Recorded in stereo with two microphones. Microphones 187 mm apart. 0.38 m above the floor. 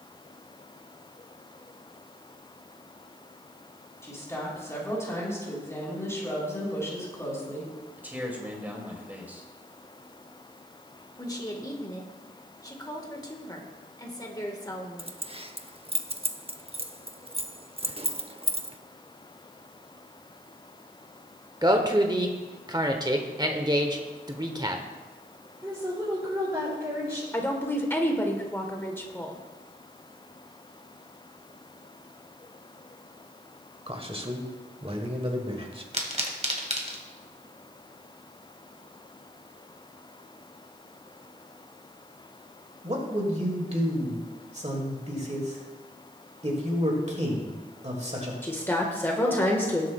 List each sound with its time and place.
4.0 s a woman speaking: 15° left (ahead or behind), 3.5 m
8.0 s a man speaking: 10° right (ahead or behind), 2.0 m
11.2 s a woman speaking: 20° left (ahead or behind), 1.3 m
15.0 s keys jangling: 30° right (ahead or behind), 0.6 m
21.6 s a man speaking: 25° right (ahead or behind), 0.9 m
25.6 s a woman speaking: 15° right (ahead or behind), 5.5 m
27.3 s a woman speaking: 10° left (ahead or behind), 1.2 m
33.9 s a man speaking: 30° right (ahead or behind), 1.3 m
35.9 s a pop: 35° right (ahead or behind), 1.7 m
42.8 s a man speaking: 35° right (ahead or behind), 1.9 m
48.4 s a woman speaking: 10° left (ahead or behind), 1.3 m